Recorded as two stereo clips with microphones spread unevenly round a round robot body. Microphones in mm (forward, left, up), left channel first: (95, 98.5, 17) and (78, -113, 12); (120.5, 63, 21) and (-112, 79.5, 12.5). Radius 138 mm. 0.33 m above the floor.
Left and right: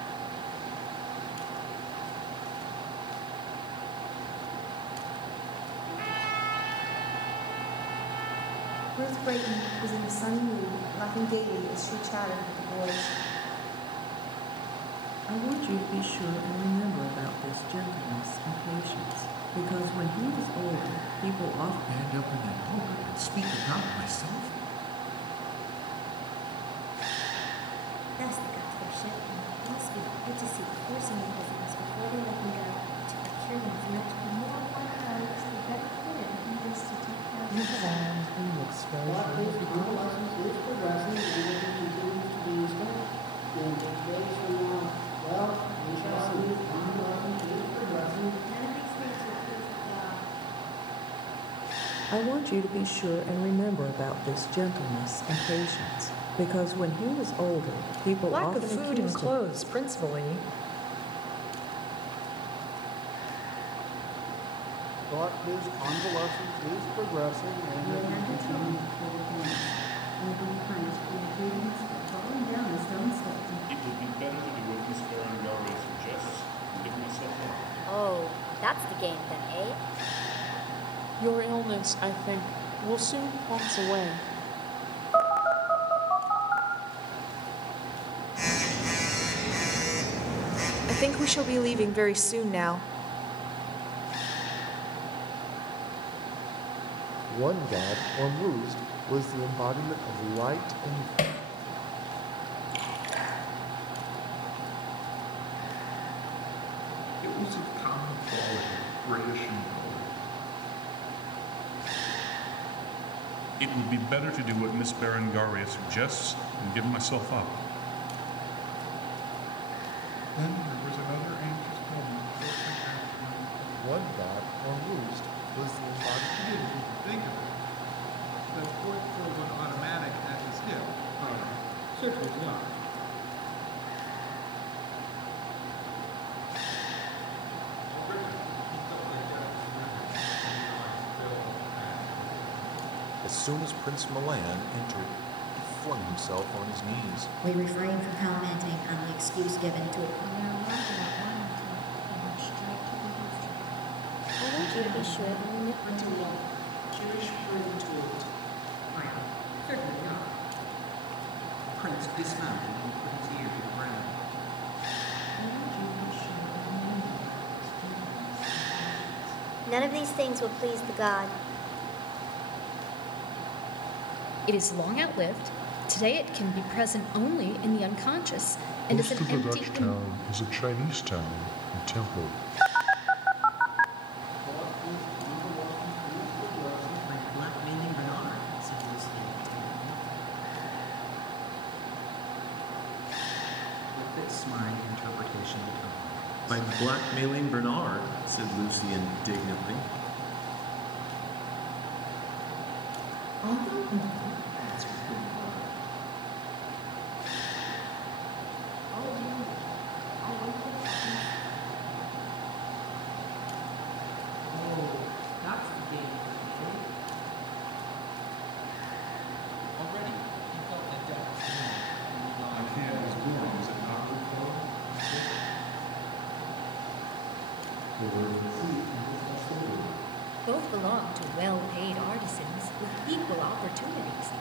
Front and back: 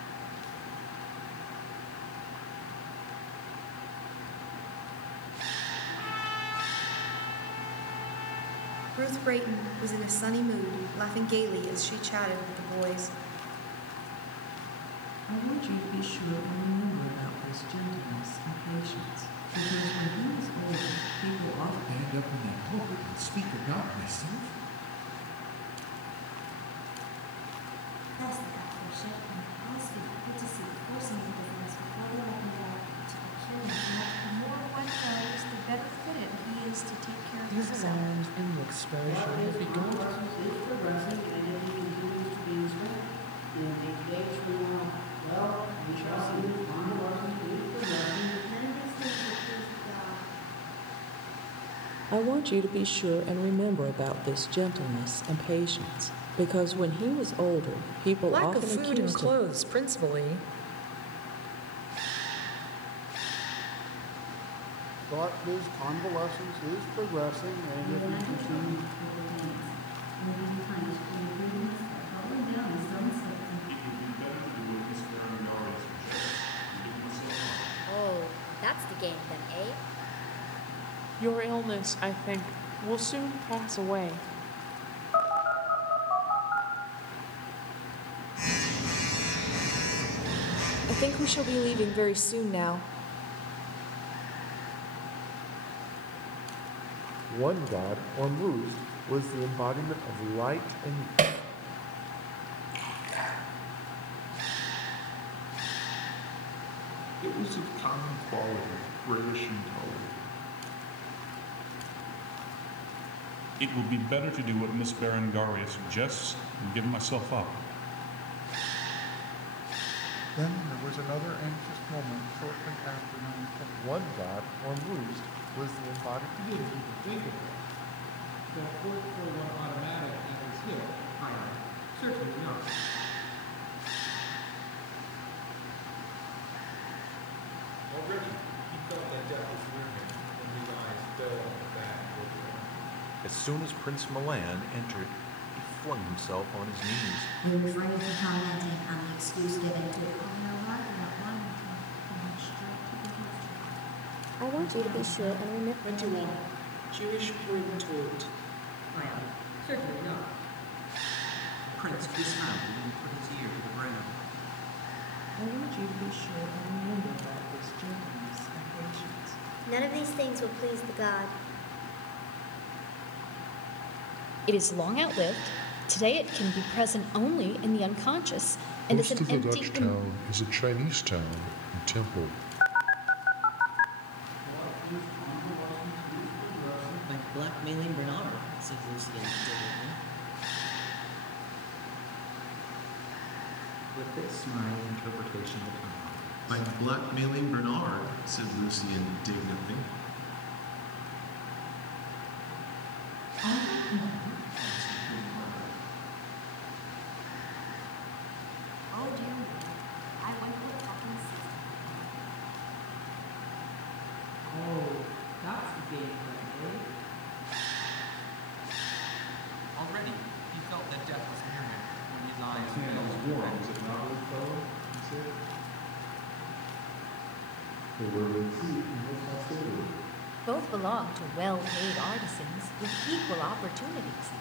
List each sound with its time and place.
5.9 s a trumpet: 50° right, 5.5 m
9.0 s a woman speaking: 160° left, 2.5 m
15.3 s a woman speaking: 15° right, 4 m
21.9 s a man speaking: 120° right, 3.5 m
28.2 s a woman speaking: 40° right, 5.5 m
34.2 s a woman speaking: 165° left, 3 m
37.5 s a woman speaking: 165° right, 1.3 m
39.1 s a man speaking: 15° left, 9 m
46.0 s a man speaking: 95° right, 8 m
48.5 s a woman speaking: 35° left, 8.5 m
52.1 s a woman speaking: 150° left, 1.1 m
58.3 s a woman speaking: 175° left, 1.3 m
65.1 s a man speaking: 145° right, 1.6 m
67.8 s a woman speaking: 10° left, 5 m
73.7 s a man speaking: 45° right, 9 m
77.9 s a woman speaking: 5° left, 1.2 m
81.2 s a woman speaking: 90° right, 0.8 m
85.1 s a phone buzzing: 5° right, 7.5 m
90.9 s a woman speaking: 15° right, 0.8 m
97.3 s a man speaking: 125° right, 1.2 m
101.2 s hammering: 135° left, 1.2 m
102.7 s dripping: 65° right, 5 m
107.2 s a man speaking: 60° left, 3.5 m
113.6 s a man speaking: 125° right, 1.6 m
120.4 s a man speaking: 70° left, 2.0 m
123.8 s a man speaking: 100° right, 1.2 m
126.4 s a woman speaking: 75° right, 3 m
131.2 s a man speaking: 35° right, 4.5 m
137.9 s a man speaking: 125° left, 5 m
143.2 s a man speaking: 85° right, 1.1 m
147.4 s a woman speaking: 45° right, 4.5 m
150.2 s a woman speaking: 50° right, 4 m
154.4 s a woman speaking: 115° left, 1.0 m
155.8 s a woman speaking: 115° left, 5.5 m
158.9 s a man speaking: 45° left, 6.5 m
161.7 s a man speaking: 145° right, 4 m
165.4 s a woman speaking: 100° left, 6.5 m
169.7 s a woman speaking: 10° right, 1.6 m
174.5 s a woman speaking: 50° left, 1.3 m
178.9 s a man speaking: 175° left, 1.0 m
182.6 s a phone buzzing: 5° right, 0.9 m
184.4 s a man speaking: 15° left, 7.5 m
187.1 s a man speaking: 110° left, 4.5 m
193.9 s a man speaking: 90° right, 4 m
196.5 s a man speaking: 5° left, 4 m
203.4 s a woman speaking: 35° right, 10 m
208.9 s a woman speaking: 165° right, 3.5 m
214.5 s a woman speaking: 90° right, 3.5 m
219.8 s a man speaking: 160° right, 2.5 m
222.5 s a man speaking: 105° right, 6 m
228.0 s a man speaking: 85° right, 7 m
230.5 s a woman speaking: 95° right, 1.7 m